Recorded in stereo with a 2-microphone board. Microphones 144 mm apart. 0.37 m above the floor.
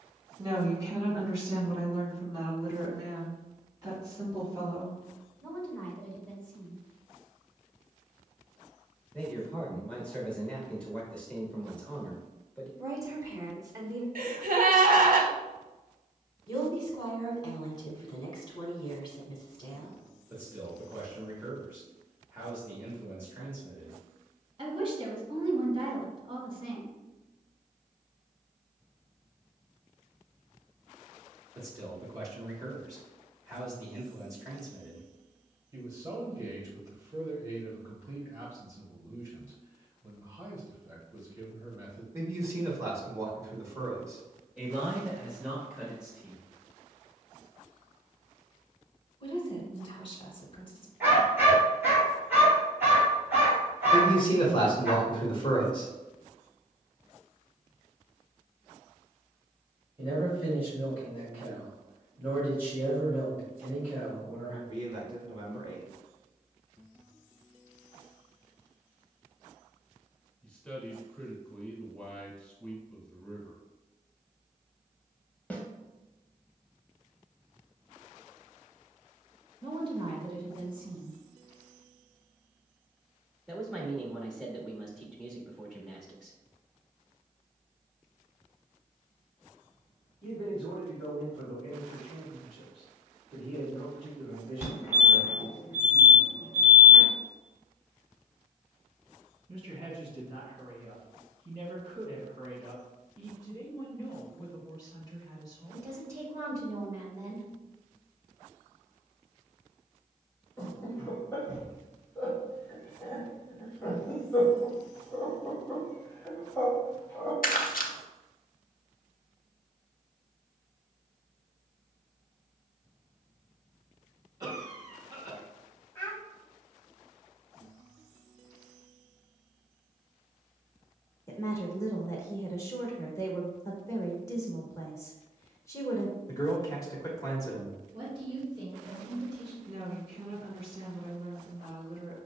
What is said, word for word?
No, you cannot understand what I learned from that illiterate man. That simple fellow. Beg your pardon might serve as a napkin to wipe the stain from one's honor, but I wish there was only one dialect, all the same. maybe you've seen a flask walking through the furrows. Maybe you've seen a flask walking through the furrows. He never finished milking that cow, nor did she ever milk any cow or Re-elected November eighth. He had been exhorted to go in for the amateur championships, but he had no particular ambition for Mister Hedges did not hurry up. He never could have hurried up. He, did anyone know where the horse hunter had his home? It doesn't take long to know a man then. It mattered little that he had assured her they were a very dismal place. She would have... The girl cast a quick glance at him. What do you think of the invitation? No, you cannot understand what I learned from that illiterate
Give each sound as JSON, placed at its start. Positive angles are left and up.
{"t": 0.4, "sound": "a woman speaking", "side_deg": -25, "distance_m": 1.6}
{"t": 5.4, "sound": "a woman speaking", "side_deg": 5, "distance_m": 1.8}
{"t": 9.1, "sound": "a man speaking", "side_deg": 10, "distance_m": 0.9}
{"t": 12.8, "sound": "a woman speaking", "side_deg": -25, "distance_m": 1.0}
{"t": 14.2, "sound": "a gasp", "side_deg": -75, "distance_m": 0.7}
{"t": 16.5, "sound": "a woman speaking", "side_deg": 35, "distance_m": 1.2}
{"t": 20.3, "sound": "a man speaking", "side_deg": -15, "distance_m": 1.0}
{"t": 24.6, "sound": "a woman speaking", "side_deg": -35, "distance_m": 1.6}
{"t": 31.6, "sound": "a man speaking", "side_deg": -20, "distance_m": 0.8}
{"t": 35.7, "sound": "a man speaking", "side_deg": -20, "distance_m": 1.3}
{"t": 42.1, "sound": "a man speaking", "side_deg": -20, "distance_m": 1.0}
{"t": 44.6, "sound": "a man speaking", "side_deg": -5, "distance_m": 1.0}
{"t": 49.2, "sound": "a woman speaking", "side_deg": 40, "distance_m": 1.2}
{"t": 51.0, "sound": "a dog barking", "side_deg": -15, "distance_m": 1.8}
{"t": 53.9, "sound": "a man speaking", "side_deg": 35, "distance_m": 1.0}
{"t": 60.0, "sound": "a man speaking", "side_deg": -15, "distance_m": 1.7}
{"t": 64.7, "sound": "a man speaking", "side_deg": 40, "distance_m": 1.1}
{"t": 70.4, "sound": "a man speaking", "side_deg": 5, "distance_m": 1.1}
{"t": 75.5, "sound": "a snare drum", "side_deg": 10, "distance_m": 0.7}
{"t": 79.6, "sound": "a woman speaking", "side_deg": -35, "distance_m": 1.1}
{"t": 83.5, "sound": "a man speaking", "side_deg": -5, "distance_m": 0.8}
{"t": 90.2, "sound": "a man speaking", "side_deg": 0, "distance_m": 1.7}
{"t": 94.6, "sound": "a fire alarm", "side_deg": -15, "distance_m": 2.0}
{"t": 99.5, "sound": "a man speaking", "side_deg": -35, "distance_m": 1.7}
{"t": 103.4, "sound": "a woman speaking", "side_deg": 25, "distance_m": 1.7}
{"t": 105.7, "sound": "a woman speaking", "side_deg": -20, "distance_m": 1.2}
{"t": 110.6, "sound": "laughter", "side_deg": 15, "distance_m": 1.6}
{"t": 117.4, "sound": "crumpling", "side_deg": 80, "distance_m": 0.6}
{"t": 124.4, "sound": "a cough", "side_deg": -25, "distance_m": 0.8}
{"t": 126.0, "sound": "a child speaking", "side_deg": 10, "distance_m": 1.7}
{"t": 131.3, "sound": "a woman speaking", "side_deg": 20, "distance_m": 0.8}
{"t": 136.3, "sound": "a man speaking", "side_deg": 25, "distance_m": 1.0}
{"t": 137.9, "sound": "a woman speaking", "side_deg": -30, "distance_m": 1.7}
{"t": 139.7, "sound": "a woman speaking", "side_deg": -35, "distance_m": 1.6}